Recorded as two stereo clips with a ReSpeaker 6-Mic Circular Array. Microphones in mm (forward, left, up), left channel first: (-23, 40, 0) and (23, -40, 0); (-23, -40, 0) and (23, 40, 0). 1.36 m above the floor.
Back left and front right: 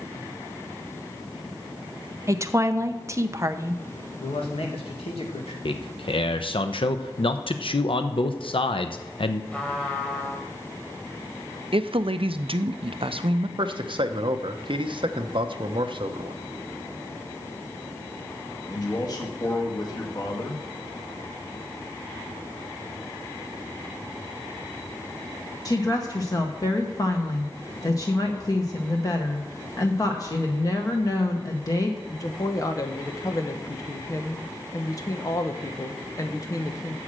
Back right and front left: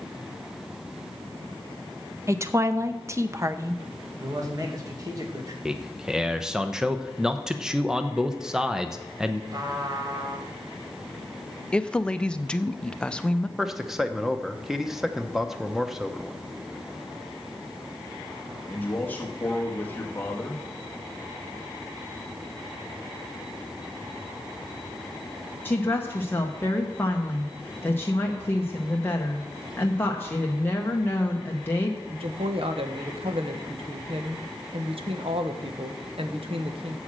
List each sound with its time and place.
2.3 s a woman speaking: straight ahead, 0.7 m
4.2 s a man speaking: 110° left, 2 m
5.7 s a man speaking: 145° left, 0.7 m
9.5 s a trumpet: 45° left, 1.5 m
11.7 s a woman speaking: 40° right, 0.5 m
13.6 s a man speaking: 25° right, 0.8 m
18.7 s a man speaking: 170° left, 1.7 m
25.6 s a woman speaking: 170° left, 1.2 m
32.1 s a woman speaking: 65° left, 1.1 m